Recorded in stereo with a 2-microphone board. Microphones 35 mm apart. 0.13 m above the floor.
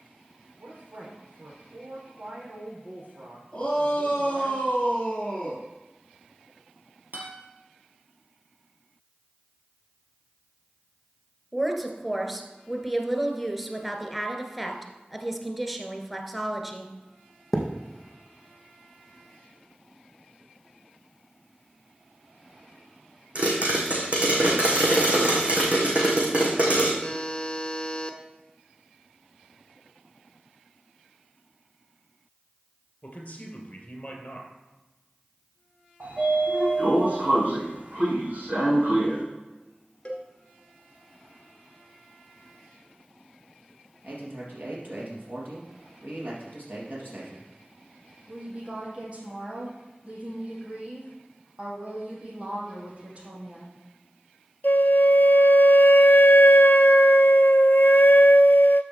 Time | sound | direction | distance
0.6 | a woman speaking | 70° right (ahead or behind) | 5 m
3.5 | a shout | 20° left (ahead or behind) | 3 m
7.1 | a guitar | 55° right (ahead or behind) | 2.5 m
11.5 | a woman speaking | 10° right (ahead or behind) | 1.6 m
17.5 | a thud | 5° left (ahead or behind) | 2 m
23.4 | a pop | 35° right (ahead or behind) | 3 m
27.0 | a buzzer | 30° left (ahead or behind) | 1.0 m
33.0 | a man speaking | 40° left (ahead or behind) | 2.5 m
36.0 | a sliding door | 45° right (ahead or behind) | 3.5 m
40.0 | a cowbell | 30° left (ahead or behind) | 2.5 m
44.0 | a man speaking | 60° right (ahead or behind) | 3.5 m
48.3 | a woman speaking | 35° right (ahead or behind) | 4.5 m
54.6 | a flute | 70° left (ahead or behind) | 0.5 m